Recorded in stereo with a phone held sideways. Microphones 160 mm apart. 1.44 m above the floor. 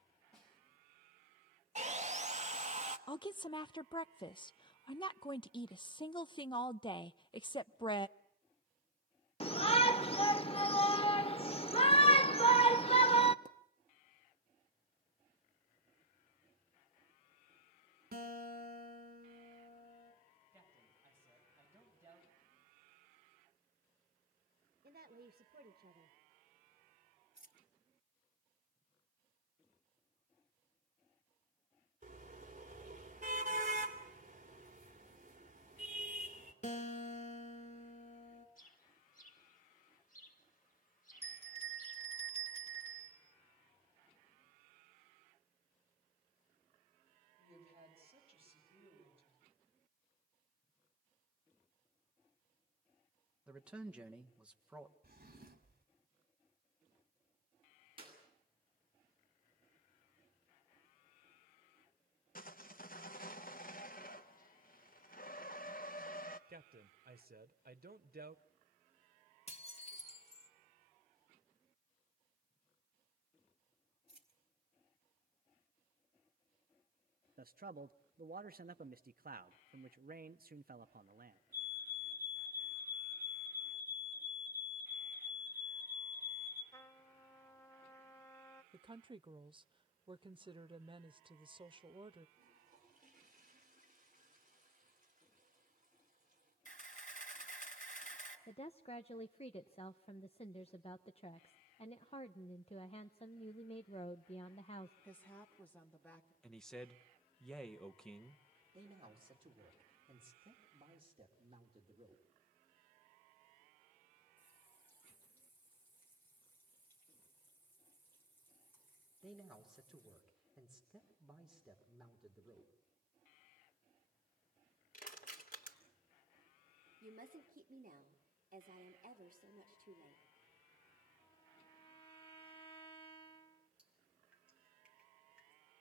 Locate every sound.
0.3 s a snare drum: 5° left (ahead or behind), 4.5 m
1.8 s sawing: 50° right (ahead or behind), 1.3 m
3.1 s a woman speaking: 30° left (ahead or behind), 0.5 m
9.4 s a shout: 40° left (ahead or behind), 0.8 m
13.4 s a pop: 60° right (ahead or behind), 1.0 m
18.1 s a guitar: 80° right, 3.5 m
20.5 s a man speaking: 15° right (ahead or behind), 8 m
24.8 s a woman speaking: 80° right, 1.5 m
27.4 s a dropped coin: 65° left (ahead or behind), 3 m
32.0 s a car horn: 55° right (ahead or behind), 3 m
36.6 s a guitar: 50° left (ahead or behind), 2 m
38.6 s a bird: 55° left (ahead or behind), 1.7 m
41.2 s a bell: 40° left (ahead or behind), 3.5 m
47.4 s a woman speaking: 40° right (ahead or behind), 8 m
53.5 s a man speaking: 10° right (ahead or behind), 1.8 m
55.0 s a drawer: 75° right (ahead or behind), 2 m
58.0 s a clap: 35° right (ahead or behind), 9 m
62.4 s sawing: 60° left (ahead or behind), 0.9 m
66.5 s a man speaking: 70° right (ahead or behind), 0.9 m
69.5 s dishes clattering: 40° left (ahead or behind), 1.8 m
74.1 s a dropped coin: 40° left (ahead or behind), 4 m
77.4 s a man speaking: 70° right (ahead or behind), 0.7 m
81.5 s a fire alarm: 65° right (ahead or behind), 3 m
86.7 s a trumpet: 15° left (ahead or behind), 1.1 m
88.7 s a woman speaking: 30° right (ahead or behind), 0.6 m
92.4 s a toilet flushing: 55° right (ahead or behind), 5.5 m
96.7 s a camera shutter: 50° left (ahead or behind), 4 m
98.5 s a woman speaking: 40° left (ahead or behind), 0.8 m
105.0 s a woman speaking: 10° left (ahead or behind), 2.5 m
106.4 s a man speaking: centre (ahead or behind), 1.1 m
108.7 s a man speaking: 35° right (ahead or behind), 4 m
114.4 s a running tap: 10° left (ahead or behind), 4 m
119.2 s a man speaking: 5° right (ahead or behind), 3.5 m
124.9 s crushing: 55° left (ahead or behind), 2.5 m
127.0 s a woman speaking: 60° right (ahead or behind), 2.5 m
131.2 s a violin: 35° left (ahead or behind), 1.2 m
133.8 s dripping: 10° right (ahead or behind), 4 m